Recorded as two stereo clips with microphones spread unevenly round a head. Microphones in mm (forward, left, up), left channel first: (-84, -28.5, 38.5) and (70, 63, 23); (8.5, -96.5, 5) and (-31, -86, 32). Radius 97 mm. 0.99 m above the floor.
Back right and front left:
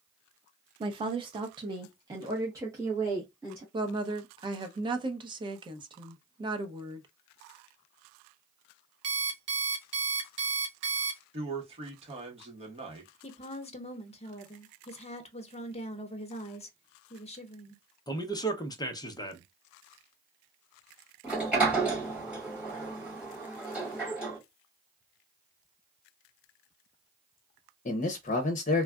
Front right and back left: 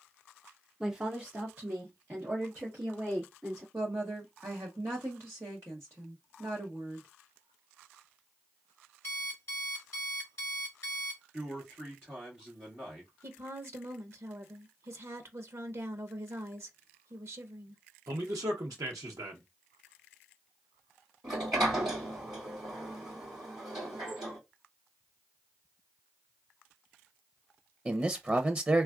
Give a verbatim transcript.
My father stopped me and ordered Turkey away until... Well, Mother, I have nothing to say against him. Not a word. Two or three times in the night. He paused a moment, however. His hat was drawn down over his eyes. He was shivering. Tell me the circumstances, then. In this province there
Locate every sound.
0.8 s a woman speaking: 15° left, 0.6 m; by 3.6 s 105° left, 1.6 m
3.7 s a woman speaking: 95° left, 0.8 m
9.0 s an alarm clock: 55° left, 1.2 m
11.3 s a man speaking: 85° left, 1.5 m
13.2 s a woman speaking: 170° right, 0.8 m
18.1 s a man speaking: 140° left, 0.8 m
21.2 s a sliding door: 115° left, 1.9 m
27.9 s a man speaking: 115° right, 0.6 m